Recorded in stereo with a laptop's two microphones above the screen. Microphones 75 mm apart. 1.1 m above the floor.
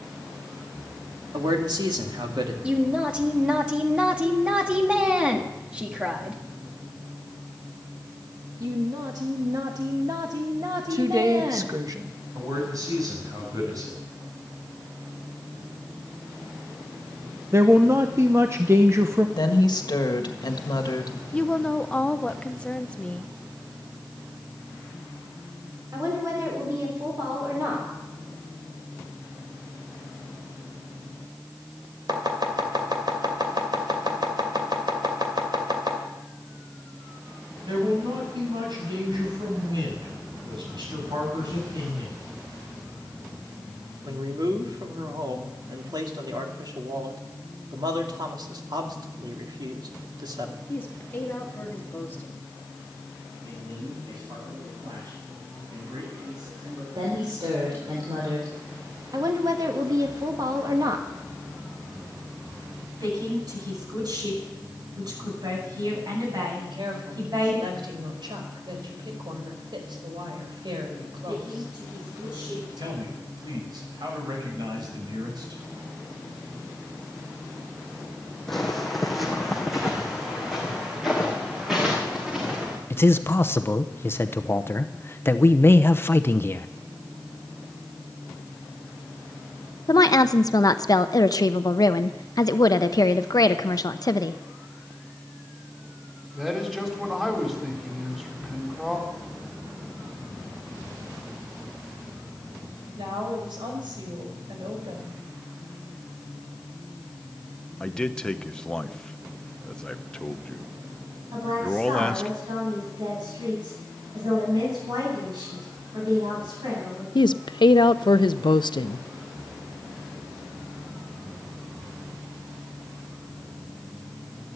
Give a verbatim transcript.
A word in season, how good it... You naughty, naughty, naughty, naughty man, she cried. You naughty, naughty, naughty, naughty Two-day man. excursion. A word in season, how good is it? There will not be much danger from... Then he stirred and muttered, You will know all what concerns me. I wonder whether it will be a full ball or not. There will not be much danger from wind, was Mister Parker's opinion. When removed from her home and placed on the artificial wallet, the mother Thomases obstinately refused to settle. He is paid out for his boasting. Then he stirred and muttered, I wonder whether it will be a full ball or not. Taking to his good ship, which could both hear and obey, careful, he bade lifting no chuck, that you pick one that fits the wire fairly close. Taking to his good ship. Tell me, please, how to recognize the nearest. It is possible, he said to Walter, that we may have fighting here. But my absence will not spell irretrievable ruin, as it would at a period of greater commercial activity. That is just what I was thinking, answered Pencroft. Now it was unsealed and open. I did take his life, as I've told you. A black You're all asking. On these dead streets, as though an immense whitening sheet were being outspread over. He is paid out for his boasting.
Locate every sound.
1.3 s a man speaking: 70° right (ahead or behind), 2 m
2.6 s a woman speaking: 15° right (ahead or behind), 1.6 m
8.6 s a woman speaking: 55° right (ahead or behind), 1.1 m
10.9 s a woman speaking: 50° right (ahead or behind), 1.5 m
12.3 s a man speaking: 55° right (ahead or behind), 5.5 m
17.5 s a man speaking: 35° right (ahead or behind), 0.8 m
19.4 s a woman speaking: 65° left (ahead or behind), 1.6 m
21.3 s a woman speaking: 15° left (ahead or behind), 0.7 m
25.9 s a woman speaking: 45° right (ahead or behind), 4 m
32.1 s chopping: 70° right (ahead or behind), 2.5 m
37.7 s a man speaking: 80° right, 6 m
44.0 s a man speaking: 65° right (ahead or behind), 2.5 m
50.7 s a woman speaking: 30° left (ahead or behind), 2.5 m
53.4 s a man speaking: 60° right (ahead or behind), 9.5 m
57.0 s a woman speaking: 80° right, 4 m
59.1 s a woman speaking: 50° right (ahead or behind), 1.5 m
63.0 s a woman speaking: 65° right (ahead or behind), 9.5 m
66.6 s a woman speaking: 85° right, 5 m
71.3 s a woman speaking: 70° right (ahead or behind), 9 m
72.8 s a man speaking: 70° right (ahead or behind), 7 m
78.5 s footsteps: 5° left (ahead or behind), 2 m; by 82.8 s 10° right (ahead or behind), 5 m
82.9 s a man speaking: 30° left (ahead or behind), 0.8 m
89.9 s a woman speaking: 55° left (ahead or behind), 0.7 m
96.3 s a man speaking: 5° right (ahead or behind), 4 m
103.0 s a woman speaking: 85° right, 5 m
107.8 s a man speaking: 10° left (ahead or behind), 0.7 m
111.3 s a woman speaking: 75° right (ahead or behind), 9.5 m
117.2 s a woman speaking: 85° left, 0.6 m